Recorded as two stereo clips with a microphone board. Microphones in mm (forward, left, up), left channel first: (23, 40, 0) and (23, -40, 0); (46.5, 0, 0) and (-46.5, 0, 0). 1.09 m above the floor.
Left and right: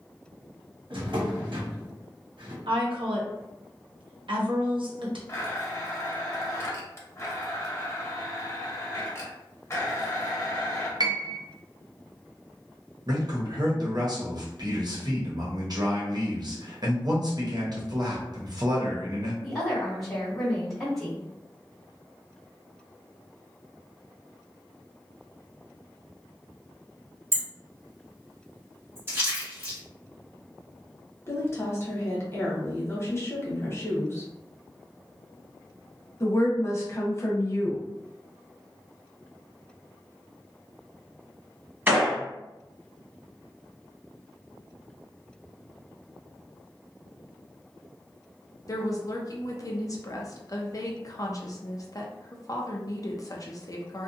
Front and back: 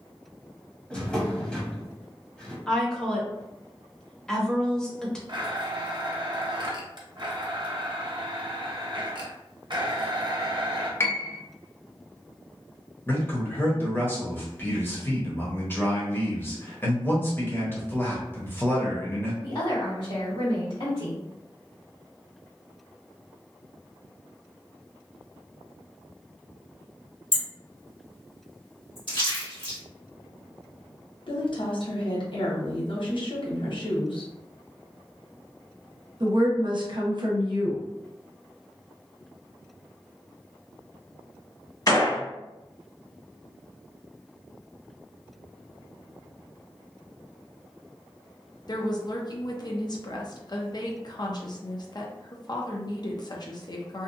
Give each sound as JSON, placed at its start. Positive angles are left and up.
{"t": 0.9, "sound": "a drawer", "azimuth_deg": -80, "distance_m": 1.0}
{"t": 2.7, "sound": "a woman speaking", "azimuth_deg": -80, "distance_m": 0.8}
{"t": 5.3, "sound": "a blender", "azimuth_deg": 145, "distance_m": 0.7}
{"t": 11.0, "sound": "a piano", "azimuth_deg": -60, "distance_m": 0.5}
{"t": 13.1, "sound": "a man speaking", "azimuth_deg": -65, "distance_m": 1.0}
{"t": 19.4, "sound": "a woman speaking", "azimuth_deg": 0, "distance_m": 1.6}
{"t": 27.3, "sound": "hammering", "azimuth_deg": -25, "distance_m": 1.5}
{"t": 29.1, "sound": "a splash", "azimuth_deg": -25, "distance_m": 1.4}
{"t": 31.3, "sound": "a woman speaking", "azimuth_deg": 30, "distance_m": 0.9}
{"t": 36.2, "sound": "a woman speaking", "azimuth_deg": 145, "distance_m": 0.8}
{"t": 41.9, "sound": "a gunshot", "azimuth_deg": -30, "distance_m": 1.4}
{"t": 48.7, "sound": "a woman speaking", "azimuth_deg": 40, "distance_m": 0.6}